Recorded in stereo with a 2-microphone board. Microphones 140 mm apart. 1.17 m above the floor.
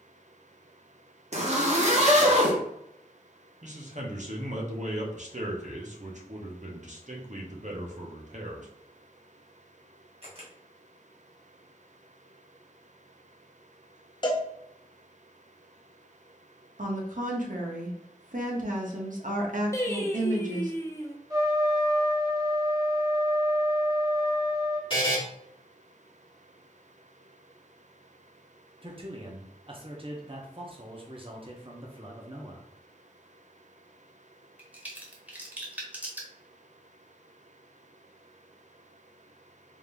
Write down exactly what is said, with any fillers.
Missus Henderson led the way up a staircase which would have been distinctly the better for repairs. On the contrary, phantasms are actual images. Tertullian asserted that fossils resulted from the flood of Noah.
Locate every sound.
1.3 s a zipper: 55° right (ahead or behind), 0.8 m
3.6 s a man speaking: 60° right (ahead or behind), 1.0 m
10.2 s a camera shutter: 40° right (ahead or behind), 1.5 m
14.2 s a cowbell: 30° left (ahead or behind), 0.7 m
16.8 s a woman speaking: 70° right (ahead or behind), 1.0 m
19.7 s singing: 20° left (ahead or behind), 0.6 m
21.3 s a trumpet: 25° right (ahead or behind), 0.8 m
24.9 s a buzzer: 35° left (ahead or behind), 1.3 m
28.8 s a man speaking: 40° right (ahead or behind), 0.7 m
34.6 s a crack: 10° right (ahead or behind), 1.0 m